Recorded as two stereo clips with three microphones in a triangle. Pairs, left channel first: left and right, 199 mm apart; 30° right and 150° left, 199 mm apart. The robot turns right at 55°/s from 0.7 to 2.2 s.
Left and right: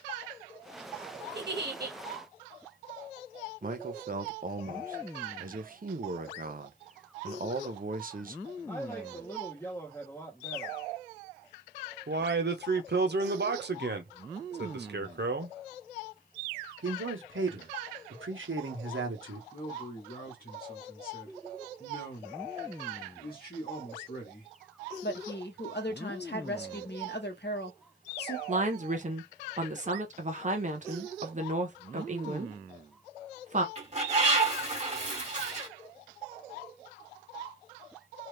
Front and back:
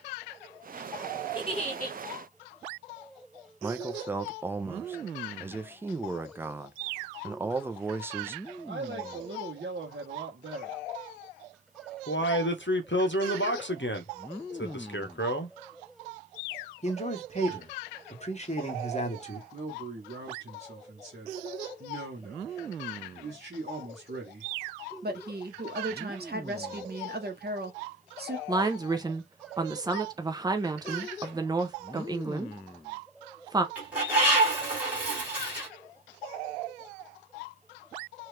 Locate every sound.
1.4 s a giggle: 95° right, 1.0 m; by 2.0 s 60° right, 1.0 m
3.6 s a man speaking: 130° right, 0.6 m
8.7 s a woman speaking: 165° left, 0.8 m
12.1 s a man speaking: 55° right, 0.7 m
16.8 s a man speaking: 85° right, 1.1 m
19.5 s a man speaking: 125° left, 1.0 m
25.0 s a woman speaking: 115° left, 0.8 m
28.5 s a woman speaking: 140° right, 0.6 m
33.8 s a bird: 130° right, 1.7 m